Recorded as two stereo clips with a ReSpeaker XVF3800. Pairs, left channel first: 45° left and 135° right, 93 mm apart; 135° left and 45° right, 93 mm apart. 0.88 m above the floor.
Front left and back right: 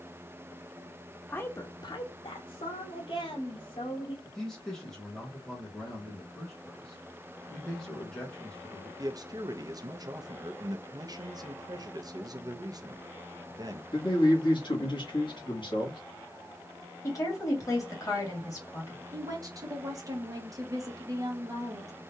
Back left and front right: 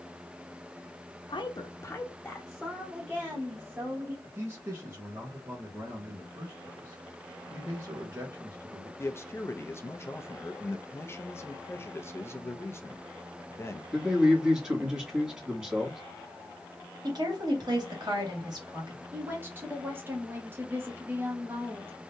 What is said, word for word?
Piper, pipe that song again, so... These fishes were not upon the ground in the first place. These are objections to the... The obscurity is much oftener in the passions and prejudices of the reasoner. Then... Did they leave these two industries to themselves? He carefully placed the card in his pocket. He went to the western wing to visit the young knight.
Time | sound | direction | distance
1.3 | a woman speaking | 120° left | 0.7 m
4.2 | a man speaking | 35° right | 1.0 m
9.0 | a man speaking | 165° right | 0.6 m
13.9 | a man speaking | 35° left | 1.7 m
17.0 | a woman speaking | 5° right | 1.9 m
19.1 | a woman speaking | 105° right | 1.2 m